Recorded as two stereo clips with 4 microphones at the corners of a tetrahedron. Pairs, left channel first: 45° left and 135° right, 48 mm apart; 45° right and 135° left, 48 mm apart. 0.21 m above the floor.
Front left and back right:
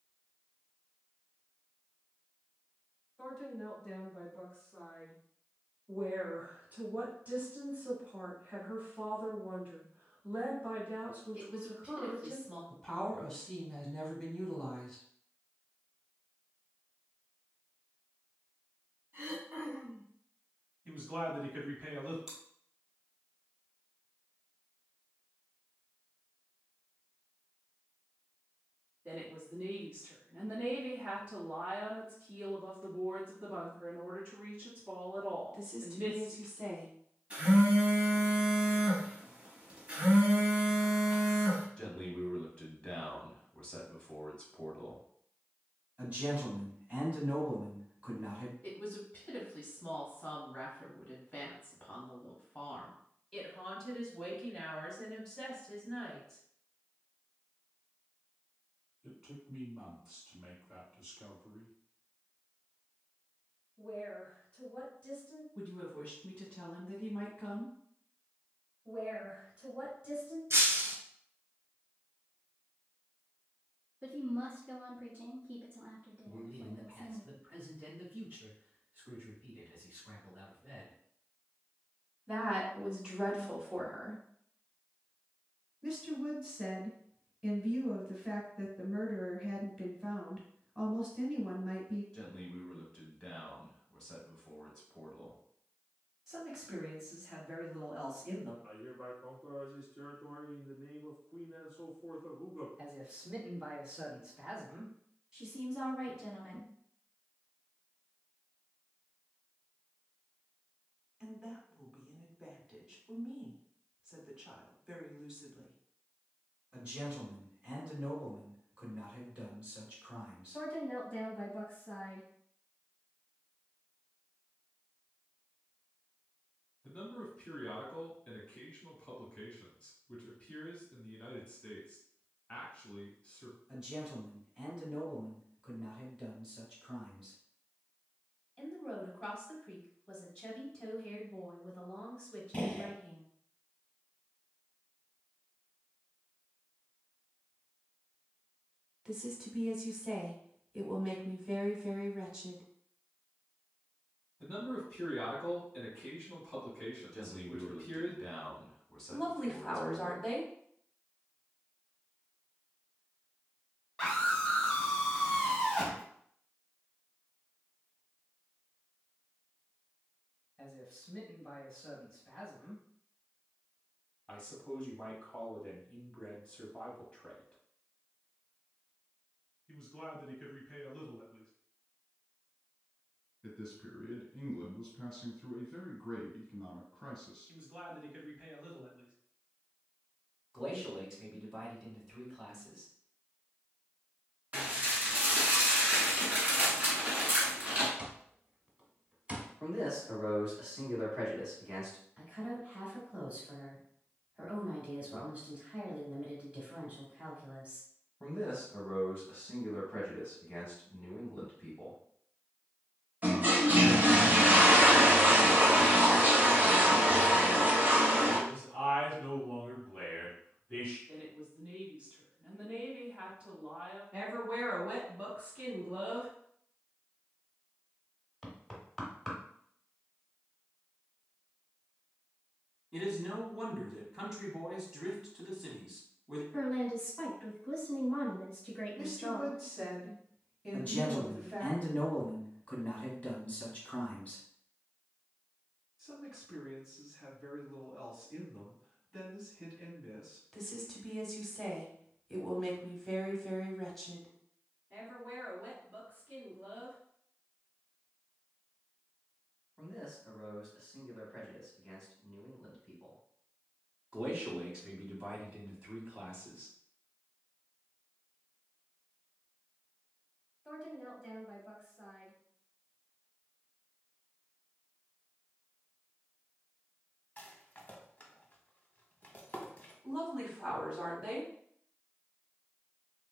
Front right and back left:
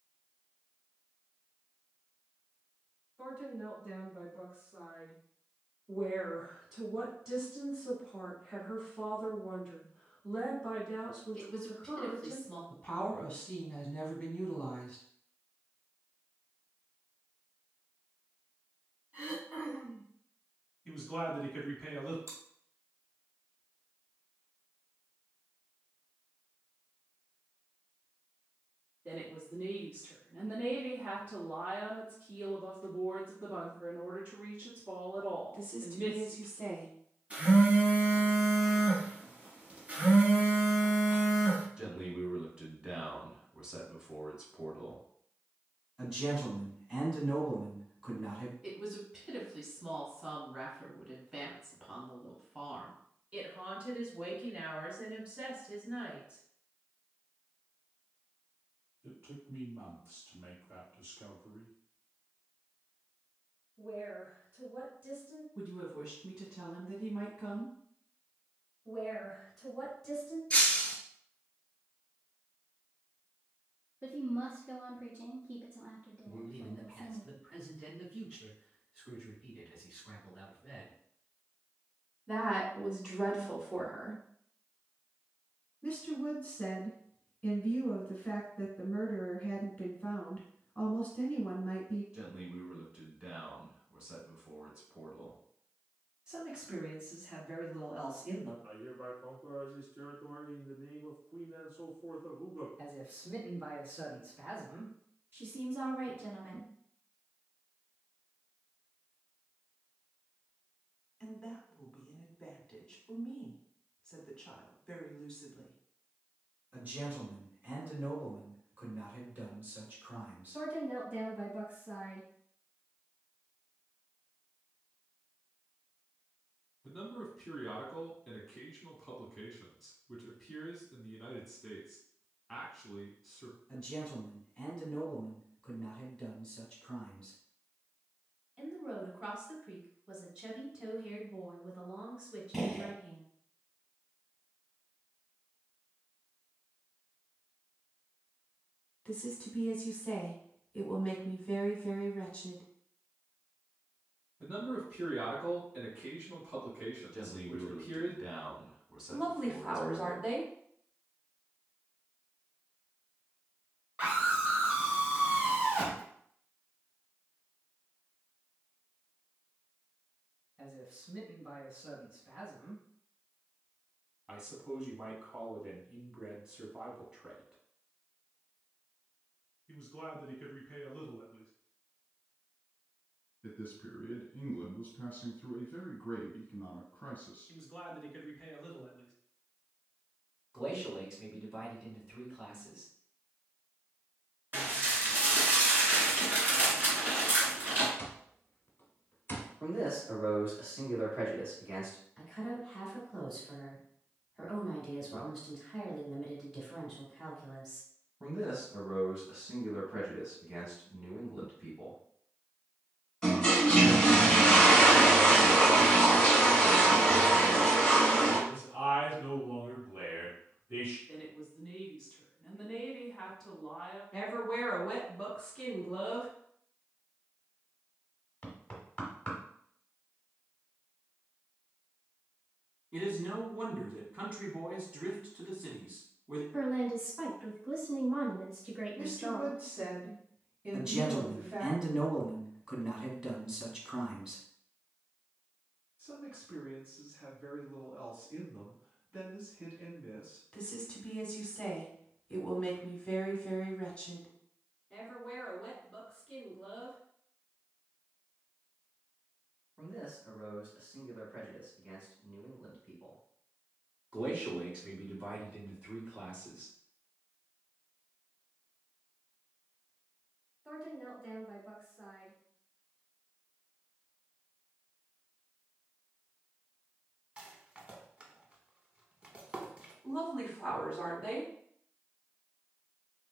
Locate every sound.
3.2 s a woman speaking: 130° left, 1.7 m; by 5.2 s 100° left, 2 m
5.9 s a woman speaking: 155° right, 1.5 m
11.3 s a woman speaking: 105° right, 1.4 m
12.7 s a woman speaking: 20° right, 1.2 m
19.1 s throat clearing: 170° right, 1.5 m
20.9 s a man speaking: 130° right, 1.5 m
22.3 s chewing: 150° left, 1.2 m
29.1 s a woman speaking: 175° left, 1.6 m
35.5 s a woman speaking: 155° left, 2.0 m
37.3 s a phone buzzing: straight behind, 1.1 m
41.8 s a man speaking: 95° left, 1.1 m
46.0 s a man speaking: 150° right, 1.8 m
48.6 s a woman speaking: 80° left, 1.1 m
53.3 s a woman speaking: 120° left, 1.2 m
59.0 s a man speaking: 145° left, 2.0 m
63.8 s a woman speaking: 105° left, 1.9 m
65.5 s a woman speaking: 95° left, 1.6 m
68.8 s a woman speaking: 130° right, 1.4 m
70.5 s breaking glass: 110° right, 0.7 m
74.0 s a woman speaking: 175° left, 1.5 m
76.2 s a man speaking: 160° right, 1.5 m
82.3 s a woman speaking: 175° right, 1.2 m
85.8 s a woman speaking: 70° right, 1.4 m
92.1 s a man speaking: 110° left, 1.4 m
96.3 s a man speaking: 160° left, 0.9 m
98.6 s a man speaking: 150° left, 2.0 m
102.8 s a man speaking: 160° left, 1.5 m
105.3 s a woman speaking: 155° left, 1.7 m
111.2 s a woman speaking: 90° right, 1.0 m
116.7 s a man speaking: 170° left, 2.0 m
120.5 s a woman speaking: 105° left, 1.8 m
126.8 s a man speaking: 35° left, 1.2 m
133.7 s a man speaking: 85° right, 1.3 m
138.6 s a woman speaking: 100° left, 1.3 m
142.5 s a gunshot: 65° left, 0.9 m
149.1 s a woman speaking: 75° right, 1.0 m
154.4 s a man speaking: 140° left, 1.6 m
157.1 s a man speaking: 110° left, 1.0 m
159.1 s a woman speaking: 125° left, 1.0 m
164.0 s a scream: 115° left, 1.4 m
170.6 s a man speaking: 110° left, 1.6 m
174.3 s a man speaking: 85° left, 1.2 m
179.7 s a man speaking: straight ahead, 1.2 m
183.4 s a man speaking: 55° right, 1.4 m
187.5 s a man speaking: 115° right, 1.0 m
190.5 s a man speaking: 155° left, 1.6 m
194.5 s dishes clattering: 175° left, 1.3 m
198.0 s an alarm clock: 75° right, 0.7 m
199.6 s a man speaking: 155° left, 2.0 m
202.2 s a woman speaking: 140° right, 1.5 m
208.2 s a man speaking: 95° left, 1.4 m
213.2 s a toilet flushing: 115° right, 1.1 m
218.5 s a man speaking: 115° left, 1.9 m
221.1 s a woman speaking: 120° right, 1.1 m
224.1 s a woman speaking: 110° right, 1.5 m
228.4 s knocking: 35° right, 1.0 m
232.9 s a man speaking: 155° left, 1.3 m
236.5 s a woman speaking: 115° left, 1.5 m
239.0 s a woman speaking: 145° left, 1.1 m
240.7 s a man speaking: 75° left, 1.3 m
246.0 s a man speaking: 145° left, 2.0 m
250.5 s a woman speaking: 35° right, 1.0 m
254.9 s a woman speaking: 125° right, 1.9 m
259.8 s a man speaking: 130° left, 1.8 m
264.1 s a man speaking: 175° left, 1.9 m
270.6 s a woman speaking: 175° left, 1.4 m
277.4 s a rattle: 85° left, 0.6 m
280.0 s a woman speaking: 160° left, 1.7 m